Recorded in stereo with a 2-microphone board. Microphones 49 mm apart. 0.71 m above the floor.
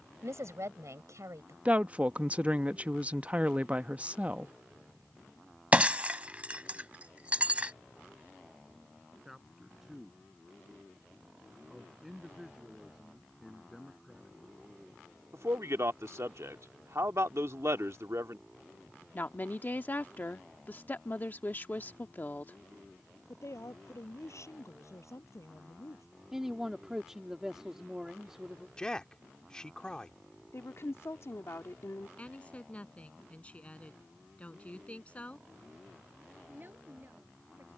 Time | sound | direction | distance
0.2 | a woman speaking | 65° right (ahead or behind) | ?
1.6 | a woman speaking | 25° right (ahead or behind) | ?
5.7 | breaking glass | 25° right (ahead or behind) | ?
9.2 | a man speaking | 5° right (ahead or behind) | ?
15.3 | a man speaking | 65° right (ahead or behind) | ?
19.1 | a woman speaking | 35° left (ahead or behind) | ?
23.3 | a woman speaking | 65° left (ahead or behind) | ?
26.3 | a man speaking | 10° right (ahead or behind) | ?
28.8 | a man speaking | 15° left (ahead or behind) | ?
30.5 | a woman speaking | 55° left (ahead or behind) | ?
32.2 | a woman speaking | 25° left (ahead or behind) | ?
36.5 | a woman speaking | 40° right (ahead or behind) | ?